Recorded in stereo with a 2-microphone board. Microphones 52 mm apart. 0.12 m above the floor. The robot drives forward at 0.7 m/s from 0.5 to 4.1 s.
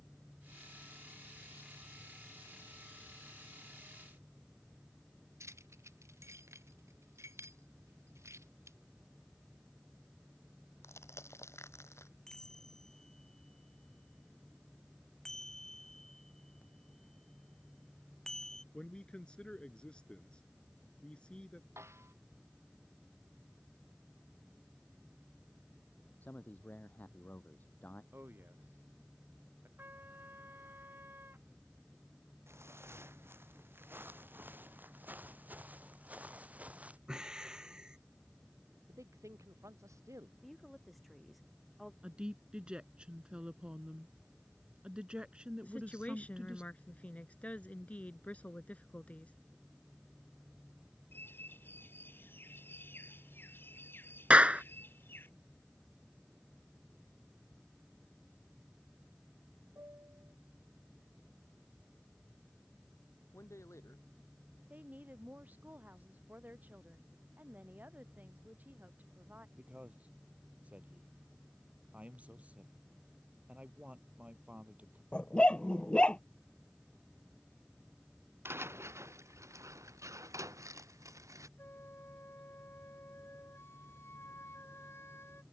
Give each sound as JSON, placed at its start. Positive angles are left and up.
{"t": 5.4, "sound": "keys jangling", "side_deg": -65}
{"t": 10.8, "sound": "crushing", "side_deg": 60}
{"t": 12.3, "sound": "a chime", "side_deg": 10}
{"t": 18.7, "sound": "a man speaking", "side_deg": 20}
{"t": 21.8, "sound": "a snare drum", "side_deg": -60}
{"t": 26.2, "sound": "a man speaking", "side_deg": 35}
{"t": 28.1, "sound": "a man speaking", "side_deg": -45}
{"t": 29.8, "sound": "a trumpet", "side_deg": -45}
{"t": 32.5, "sound": "footsteps", "side_deg": -55}
{"t": 37.1, "sound": "breathing", "side_deg": -15}
{"t": 38.9, "sound": "a man speaking", "side_deg": -75}
{"t": 40.4, "sound": "a woman speaking", "side_deg": 0}
{"t": 42.0, "sound": "a woman speaking", "side_deg": -20}
{"t": 45.6, "sound": "a woman speaking", "side_deg": 30}
{"t": 51.1, "sound": "a bird", "side_deg": 45}
{"t": 54.3, "sound": "a clap", "side_deg": -25}
{"t": 59.8, "sound": "a piano", "side_deg": -70}
{"t": 63.3, "sound": "a man speaking", "side_deg": 65}
{"t": 64.7, "sound": "a woman speaking", "side_deg": -35}
{"t": 69.6, "sound": "a man speaking", "side_deg": -25}
{"t": 75.1, "sound": "a dog barking", "side_deg": 20}
{"t": 78.5, "sound": "footsteps", "side_deg": -50}
{"t": 81.6, "sound": "a flute", "side_deg": 50}